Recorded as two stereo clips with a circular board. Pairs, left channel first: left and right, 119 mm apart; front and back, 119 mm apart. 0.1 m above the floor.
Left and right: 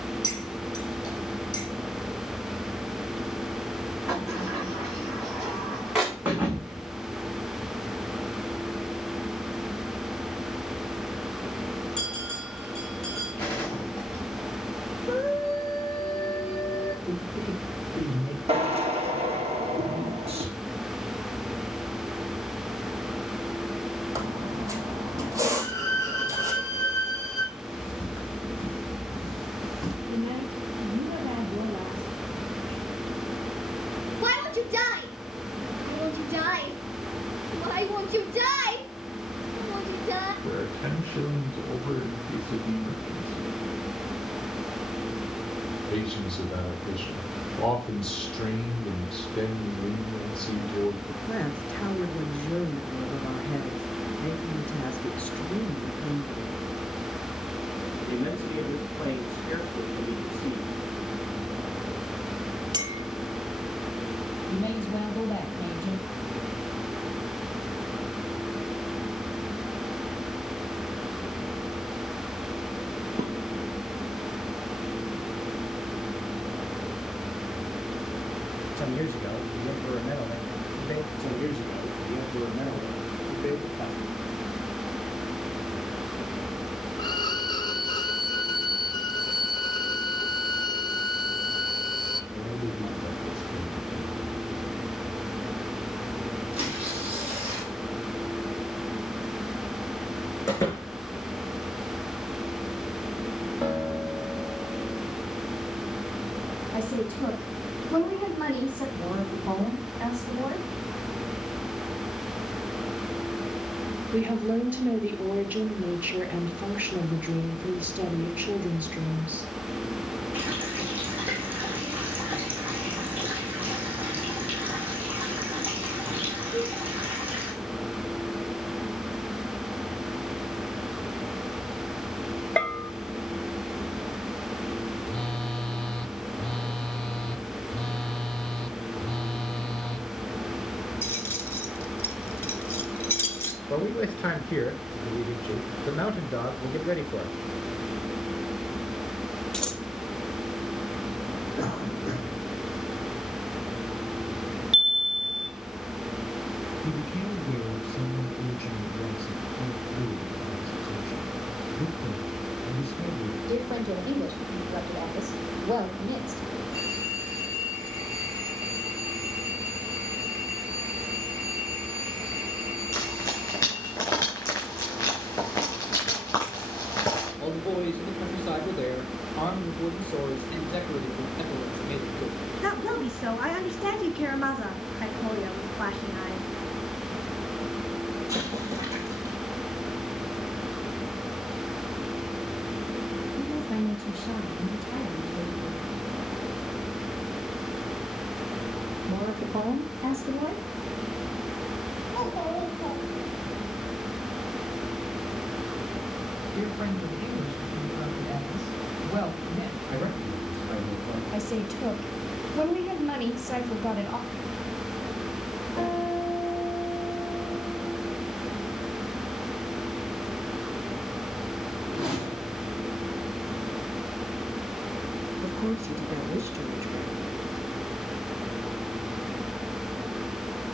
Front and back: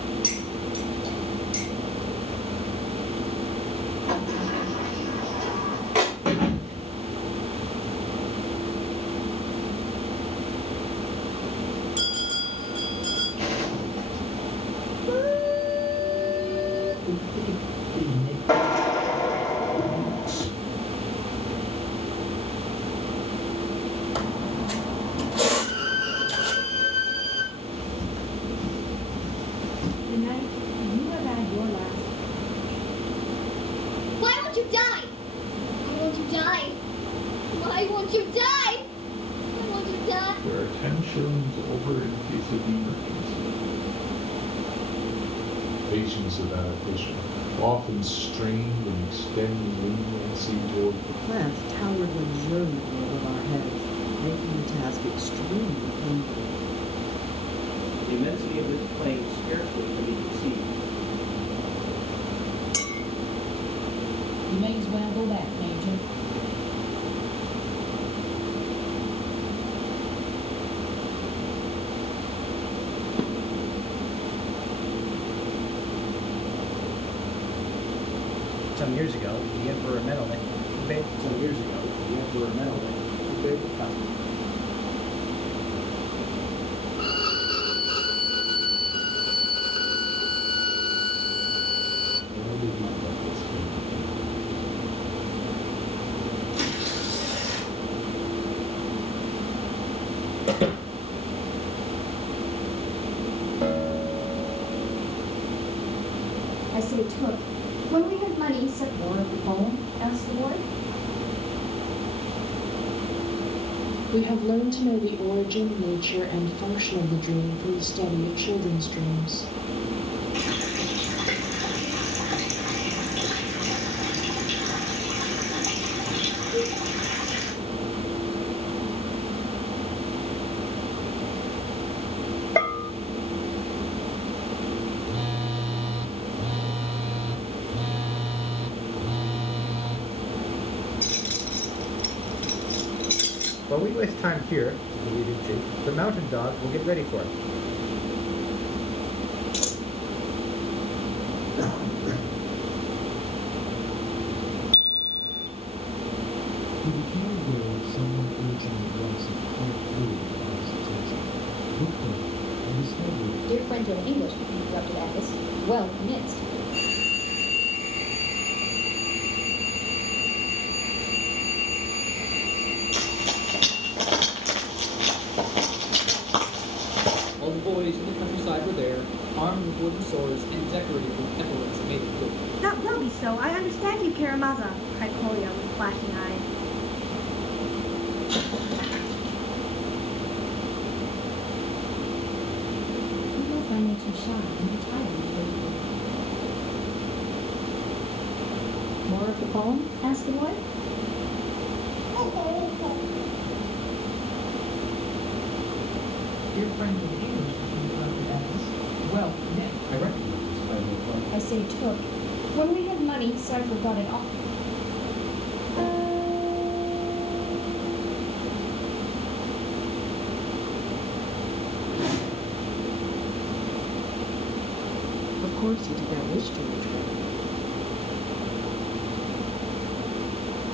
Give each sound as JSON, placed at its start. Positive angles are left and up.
{"t": 0.2, "sound": "cutlery clinking", "azimuth_deg": 145, "distance_m": 2.5}
{"t": 4.1, "sound": "a sliding door", "azimuth_deg": -175, "distance_m": 5.5}
{"t": 6.2, "sound": "a thud", "azimuth_deg": -165, "distance_m": 3.5}
{"t": 12.0, "sound": "a bell", "azimuth_deg": 175, "distance_m": 7.0}
{"t": 13.4, "sound": "a gunshot", "azimuth_deg": 165, "distance_m": 6.0}
{"t": 15.1, "sound": "a scream", "azimuth_deg": 180, "distance_m": 7.0}
{"t": 17.0, "sound": "a man speaking", "azimuth_deg": 180, "distance_m": 5.0}
{"t": 18.5, "sound": "a drill", "azimuth_deg": -65, "distance_m": 2.5}
{"t": 24.1, "sound": "a squeak", "azimuth_deg": -150, "distance_m": 2.0}
{"t": 25.5, "sound": "a violin", "azimuth_deg": 155, "distance_m": 4.5}
{"t": 27.5, "sound": "footsteps", "azimuth_deg": 160, "distance_m": 5.5}
{"t": 30.1, "sound": "a woman speaking", "azimuth_deg": -110, "distance_m": 2.0}
{"t": 34.2, "sound": "a shout", "azimuth_deg": -25, "distance_m": 2.0}
{"t": 40.4, "sound": "a man speaking", "azimuth_deg": 160, "distance_m": 5.0}
{"t": 45.9, "sound": "a man speaking", "azimuth_deg": 175, "distance_m": 4.0}
{"t": 51.1, "sound": "a woman speaking", "azimuth_deg": 160, "distance_m": 1.5}
{"t": 58.0, "sound": "a man speaking", "azimuth_deg": 160, "distance_m": 6.5}
{"t": 62.7, "sound": "a clink", "azimuth_deg": -50, "distance_m": 1.0}
{"t": 64.5, "sound": "a woman speaking", "azimuth_deg": 160, "distance_m": 3.5}
{"t": 73.2, "sound": "dishes clattering", "azimuth_deg": -145, "distance_m": 2.5}
{"t": 78.8, "sound": "a man speaking", "azimuth_deg": 105, "distance_m": 1.4}
{"t": 81.2, "sound": "a man speaking", "azimuth_deg": 175, "distance_m": 2.5}
{"t": 87.0, "sound": "a violin", "azimuth_deg": 40, "distance_m": 0.6}
{"t": 92.3, "sound": "a man speaking", "azimuth_deg": -175, "distance_m": 6.0}
{"t": 96.5, "sound": "tearing paper", "azimuth_deg": -165, "distance_m": 4.5}
{"t": 100.5, "sound": "a door slam", "azimuth_deg": 155, "distance_m": 5.5}
{"t": 103.6, "sound": "a guitar", "azimuth_deg": -170, "distance_m": 3.0}
{"t": 106.7, "sound": "a woman speaking", "azimuth_deg": 165, "distance_m": 5.5}
{"t": 109.0, "sound": "a woman speaking", "azimuth_deg": -175, "distance_m": 7.0}
{"t": 114.1, "sound": "a woman speaking", "azimuth_deg": -20, "distance_m": 1.7}
{"t": 120.3, "sound": "a running tap", "azimuth_deg": -165, "distance_m": 3.0}
{"t": 126.5, "sound": "a cowbell", "azimuth_deg": 170, "distance_m": 6.5}
{"t": 132.6, "sound": "a bell", "azimuth_deg": 20, "distance_m": 0.7}
{"t": 135.1, "sound": "a phone buzzing", "azimuth_deg": 175, "distance_m": 0.6}
{"t": 141.0, "sound": "keys jangling", "azimuth_deg": 55, "distance_m": 1.1}
{"t": 143.7, "sound": "a man speaking", "azimuth_deg": 35, "distance_m": 1.2}
{"t": 149.5, "sound": "scissors", "azimuth_deg": 5, "distance_m": 1.1}
{"t": 151.6, "sound": "a cough", "azimuth_deg": -175, "distance_m": 5.5}
{"t": 154.7, "sound": "a chime", "azimuth_deg": -165, "distance_m": 1.4}
{"t": 156.8, "sound": "a man speaking", "azimuth_deg": 10, "distance_m": 2.0}
{"t": 163.5, "sound": "a woman speaking", "azimuth_deg": -40, "distance_m": 2.5}
{"t": 166.7, "sound": "a phone ringing", "azimuth_deg": 155, "distance_m": 4.5}
{"t": 172.9, "sound": "frying", "azimuth_deg": 155, "distance_m": 5.5}
{"t": 177.4, "sound": "a man speaking", "azimuth_deg": 165, "distance_m": 2.0}
{"t": 182.6, "sound": "a woman speaking", "azimuth_deg": -160, "distance_m": 1.6}
{"t": 188.3, "sound": "an explosion", "azimuth_deg": -150, "distance_m": 3.5}
{"t": 193.4, "sound": "a woman speaking", "azimuth_deg": 5, "distance_m": 2.5}
{"t": 199.1, "sound": "a woman speaking", "azimuth_deg": -155, "distance_m": 2.5}
{"t": 202.2, "sound": "a child speaking", "azimuth_deg": 160, "distance_m": 5.0}
{"t": 206.5, "sound": "a woman speaking", "azimuth_deg": 180, "distance_m": 7.5}
{"t": 209.9, "sound": "a man speaking", "azimuth_deg": -160, "distance_m": 4.5}
{"t": 211.3, "sound": "a woman speaking", "azimuth_deg": 0, "distance_m": 1.8}
{"t": 215.8, "sound": "a guitar", "azimuth_deg": 175, "distance_m": 6.0}
{"t": 221.8, "sound": "a whoosh", "azimuth_deg": -175, "distance_m": 3.5}
{"t": 225.4, "sound": "a woman speaking", "azimuth_deg": -145, "distance_m": 1.7}